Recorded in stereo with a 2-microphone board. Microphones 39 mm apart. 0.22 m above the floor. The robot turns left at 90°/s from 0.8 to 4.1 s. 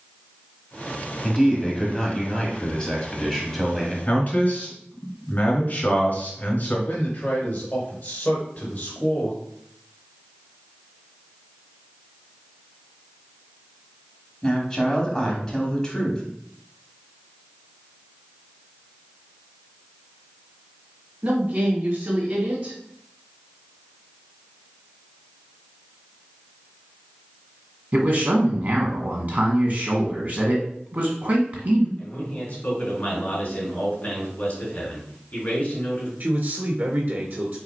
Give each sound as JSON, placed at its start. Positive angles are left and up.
{"t": 1.2, "sound": "a man speaking", "side_deg": -15, "distance_m": 1.2}
{"t": 4.1, "sound": "a man speaking", "side_deg": 50, "distance_m": 1.7}
{"t": 6.9, "sound": "a man speaking", "side_deg": 45, "distance_m": 2.5}
{"t": 14.4, "sound": "a woman speaking", "side_deg": 20, "distance_m": 1.2}
{"t": 21.2, "sound": "a woman speaking", "side_deg": -45, "distance_m": 1.9}
{"t": 27.9, "sound": "a man speaking", "side_deg": -45, "distance_m": 1.7}
{"t": 32.0, "sound": "a man speaking", "side_deg": 45, "distance_m": 2.5}
{"t": 36.2, "sound": "a man speaking", "side_deg": -60, "distance_m": 2.0}